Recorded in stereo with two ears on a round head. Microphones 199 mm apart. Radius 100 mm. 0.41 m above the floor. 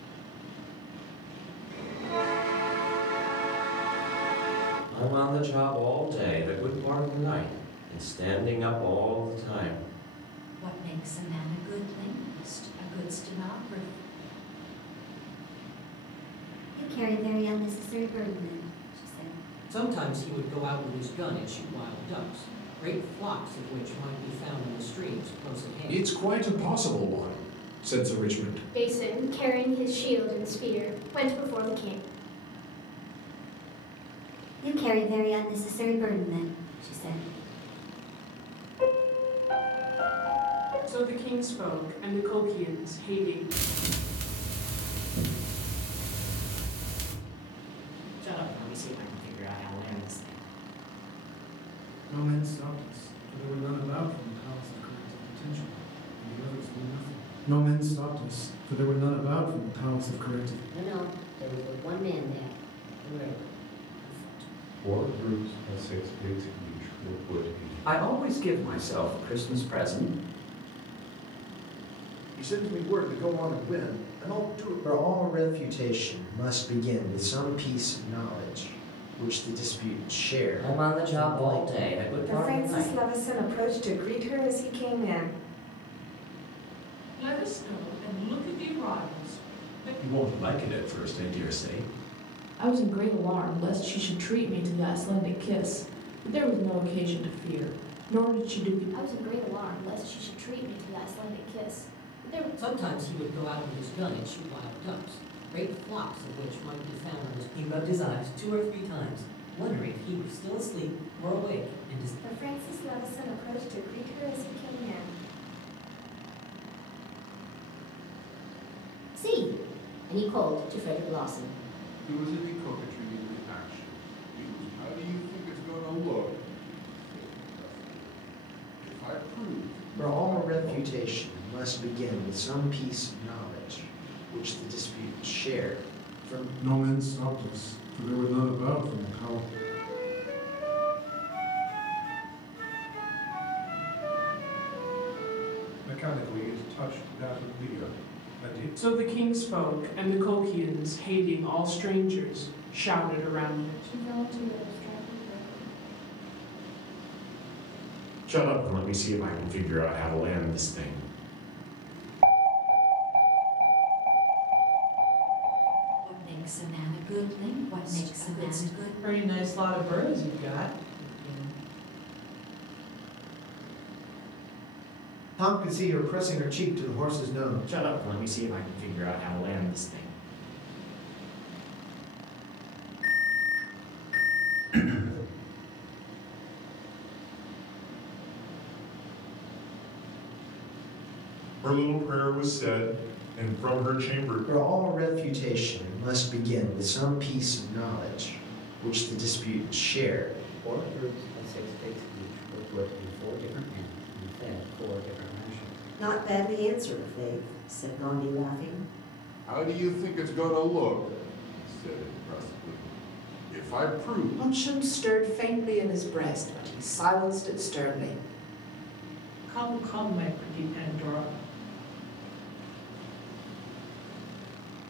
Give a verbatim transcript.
I'm on the job all day, the good part of the night, and standing up all the time. What makes a man a good linguist, a good stenographer? You carry a very unnecessary burden then, she said. Sometimes he would go out with his gun and shoot wild ducks, great flocks of which might be found in the streams close at hand. It's quite a possible one, said Sir Richmond. Basin, carrying his shield and spear, went before the king. You carry a very unnecessary burden then, she said. So the king spoke, and the Colchians, hating. Shut up, let me see if I can figure out how to learn this thing. No men stopped us, for there were none about from the palace of corrective potential, and the others knew nothing. No men stopped us, for there were none about from the palace of corrective. No, no, there was but one man there, the river. Four groups of six pigs each were put in. I always give myself a Christmas present. He sends me word to go on and win, and I'll do it. For all refutation must begin with some piece of knowledge, which the disputants share. I'm on the job all day. The Francis Levison approached to greet her as he came in. Let us know and look at the arrivals. You won't like it at first, I dare say. I was in great alarm lest she should treat me to the Icelandic kiss, but there was no occasion to fear, nor did she do. I was in great alarm lest she should treat me to the Icelandic kiss. There was... Sometimes he would go out with his gun and shoot wild ducks, great flocks of which might be found on his... He rubbed his eyes two or three times, wondering if he were still asleep or awake, and his... The Francis Levison approached to greet her as he came in. See, and he called to Frederick Lawson. There was any coquetry in the action. How do you think it's going to look? If I prove... For all refutation must begin with some piece of knowledge, which the disputants share. From no men stopped us, for there were none about from the palace. Mechanically it touched that of Leah. So the king spoke, and the Colchians, hating all strangers, shouted around it. She fell into it. Shut up and let me see if I can figure out how to land this thing. What makes a man a good thing? What makes a man a good? Pretty nice lot of birds you've got. Tom could see her pressing her cheek to the horse's nose. Shut up and let me see if I can figure out how to land this thing. Her little prayer was said, and from her chamber... For all refutation must begin with some piece of knowledge, which the disputants share. Four groups of six pigs each were put in four different ends and fed four different rations. Not badly answered, Faith, said Gandhi, laughing. How do you think it's going to look? Said impressively. If I prove... Conscience stirred faintly in his breast, but he silenced it sternly. Come, come, my pretty Pandora.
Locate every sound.
1.7 s a bell: 45° right (ahead or behind), 0.5 m
4.9 s a man speaking: 20° right (ahead or behind), 0.9 m
10.6 s a woman speaking: 5° left (ahead or behind), 1.0 m
16.8 s a woman speaking: 55° left (ahead or behind), 1.8 m
19.7 s a man speaking: 15° left (ahead or behind), 0.9 m
25.9 s a man speaking: 25° right (ahead or behind), 0.8 m
28.7 s a woman speaking: 15° left (ahead or behind), 0.9 m
34.6 s a woman speaking: 10° left (ahead or behind), 1.0 m
38.8 s a piano: 10° right (ahead or behind), 1.4 m
40.9 s a woman speaking: 15° right (ahead or behind), 1.0 m
43.5 s a thud: 45° right (ahead or behind), 0.7 m
48.2 s a man speaking: 35° right (ahead or behind), 1.4 m
52.1 s a man speaking: 30° right (ahead or behind), 1.0 m
57.5 s a man speaking: 25° right (ahead or behind), 1.2 m
60.7 s a woman speaking: 5° right (ahead or behind), 1.3 m
64.8 s a man speaking: 30° right (ahead or behind), 1.3 m
67.8 s a man speaking: 10° left (ahead or behind), 0.9 m
72.4 s a man speaking: 5° left (ahead or behind), 0.9 m
74.8 s a man speaking: 10° left (ahead or behind), 1.1 m
80.6 s a man speaking: 5° right (ahead or behind), 1.4 m
82.3 s a woman speaking: 20° right (ahead or behind), 1.0 m
87.2 s a woman speaking: 5° left (ahead or behind), 1.5 m
90.0 s a man speaking: 55° left (ahead or behind), 1.9 m
92.6 s a woman speaking: 25° right (ahead or behind), 0.8 m
98.9 s a woman speaking: 25° right (ahead or behind), 0.9 m
102.6 s a man speaking: 15° left (ahead or behind), 1.6 m
107.5 s a man speaking: 20° left (ahead or behind), 1.4 m
112.2 s a woman speaking: 55° left (ahead or behind), 1.8 m
119.2 s a woman speaking: 15° right (ahead or behind), 0.7 m
122.0 s a man speaking: 20° right (ahead or behind), 0.7 m
124.8 s a man speaking: 45° left (ahead or behind), 1.6 m
130.0 s a man speaking: 5° left (ahead or behind), 0.8 m
136.6 s a man speaking: 15° right (ahead or behind), 1.7 m
139.5 s a flute: 10° left (ahead or behind), 1.5 m
145.8 s a man speaking: 45° left (ahead or behind), 1.4 m
148.8 s a woman speaking: 35° left (ahead or behind), 1.6 m
153.8 s a woman speaking: 10° left (ahead or behind), 1.3 m
158.3 s a man speaking: 30° right (ahead or behind), 1.1 m
162.2 s an alarm: 35° right (ahead or behind), 1.2 m
166.0 s a woman speaking: 30° right (ahead or behind), 1.5 m
167.7 s a woman speaking: 20° left (ahead or behind), 1.5 m
169.0 s a woman speaking: 25° right (ahead or behind), 1.5 m
175.4 s a man speaking: 10° right (ahead or behind), 1.8 m
177.7 s a man speaking: 20° right (ahead or behind), 0.8 m
183.0 s an alarm: 35° left (ahead or behind), 1.5 m
184.7 s throat clearing: 30° right (ahead or behind), 1.1 m
191.6 s a man speaking: 10° right (ahead or behind), 1.4 m
194.5 s a man speaking: 50° right (ahead or behind), 1.2 m
200.6 s a man speaking: 35° right (ahead or behind), 1.0 m
206.0 s a woman speaking: 25° left (ahead or behind), 1.0 m
209.5 s a man speaking: 15° left (ahead or behind), 0.7 m
214.4 s a woman speaking: centre (ahead or behind), 1.1 m
219.5 s a woman speaking: 15° right (ahead or behind), 1.4 m